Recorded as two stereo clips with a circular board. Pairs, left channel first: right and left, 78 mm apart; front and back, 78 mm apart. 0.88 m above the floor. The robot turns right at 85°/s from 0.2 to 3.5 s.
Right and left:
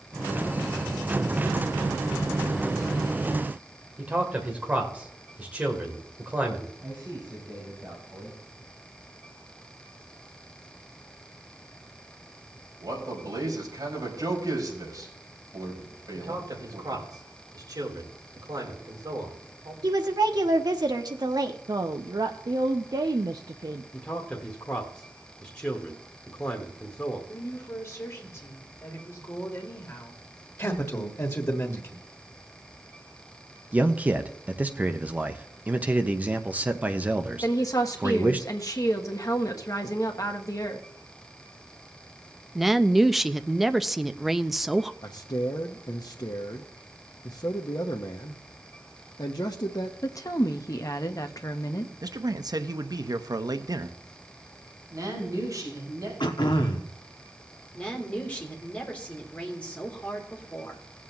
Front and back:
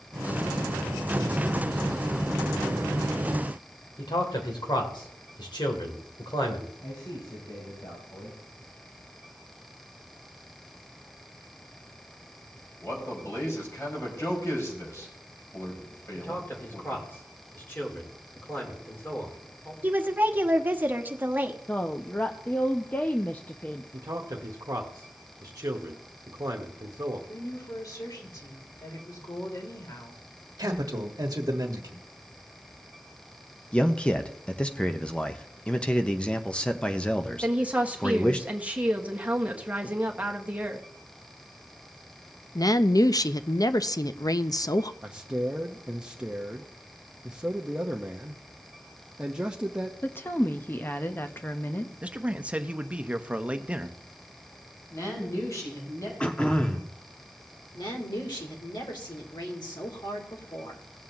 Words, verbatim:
He talked of his crops, his children, the climate. I see, said David doubtfully. What the blazes kind of a joke is this? He talked of his crops, his children, the climate, and so on. He was a regular visitor to the lake. Oh, right the old game, Mister Finn. He talked of his crops, his children, the climate, and so on. Who knew for a certainty that it was gold anyhow? Capital, answered the mendicant. Young Kidd, at this period of his life, imitated the example set by his elders. Then he saw spears he wished... and shields and helmets rising up out of the earth. Nan knew she had never seen it rain so hard. I stared and stared, and so did the other man. And just at that... But tell me, he added after a minute. Mister Brand said he would be here for a late dinner. Nan knew she had never... Nan knew she had never seen it rain so hard before.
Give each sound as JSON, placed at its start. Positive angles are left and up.
{"t": 4.0, "sound": "a man speaking", "azimuth_deg": 20, "distance_m": 2.5}
{"t": 6.8, "sound": "a man speaking", "azimuth_deg": 15, "distance_m": 5.5}
{"t": 12.8, "sound": "a man speaking", "azimuth_deg": 55, "distance_m": 5.0}
{"t": 16.1, "sound": "a man speaking", "azimuth_deg": 60, "distance_m": 3.0}
{"t": 19.8, "sound": "a woman speaking", "azimuth_deg": 115, "distance_m": 1.2}
{"t": 21.7, "sound": "a woman speaking", "azimuth_deg": 65, "distance_m": 0.7}
{"t": 23.9, "sound": "a man speaking", "azimuth_deg": -160, "distance_m": 1.2}
{"t": 27.3, "sound": "a woman speaking", "azimuth_deg": -35, "distance_m": 3.0}
{"t": 30.6, "sound": "a man speaking", "azimuth_deg": -140, "distance_m": 1.5}
{"t": 33.7, "sound": "a man speaking", "azimuth_deg": 55, "distance_m": 0.8}
{"t": 37.4, "sound": "a woman speaking", "azimuth_deg": -115, "distance_m": 1.3}
{"t": 42.5, "sound": "a woman speaking", "azimuth_deg": 5, "distance_m": 0.5}
{"t": 45.0, "sound": "a man speaking", "azimuth_deg": -105, "distance_m": 0.9}
{"t": 50.0, "sound": "a woman speaking", "azimuth_deg": -60, "distance_m": 0.9}
{"t": 52.0, "sound": "a man speaking", "azimuth_deg": 110, "distance_m": 0.8}
{"t": 54.9, "sound": "a woman speaking", "azimuth_deg": 50, "distance_m": 5.5}
{"t": 56.2, "sound": "throat clearing", "azimuth_deg": -75, "distance_m": 1.1}
{"t": 57.7, "sound": "a woman speaking", "azimuth_deg": -15, "distance_m": 3.0}